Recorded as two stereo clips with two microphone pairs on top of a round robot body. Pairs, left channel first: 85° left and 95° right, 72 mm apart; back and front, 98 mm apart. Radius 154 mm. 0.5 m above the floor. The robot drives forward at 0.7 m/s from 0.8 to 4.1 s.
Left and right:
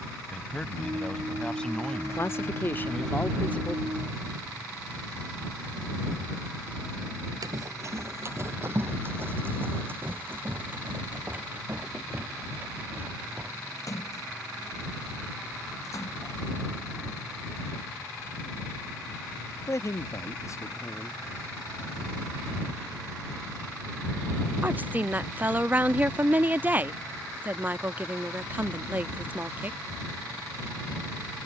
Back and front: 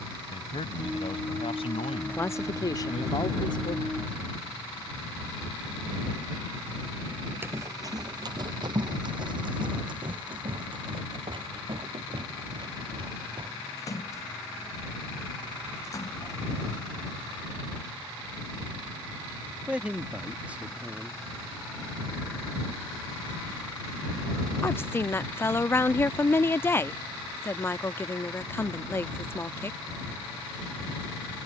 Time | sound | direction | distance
0.3 | a man speaking | 165° left | ?
2.1 | a man speaking | 130° left | ?
7.4 | running footsteps | 55° right | ?
13.8 | a splash | 125° left | ?
19.7 | a man speaking | 75° left | ?
24.6 | a woman speaking | 130° right | ?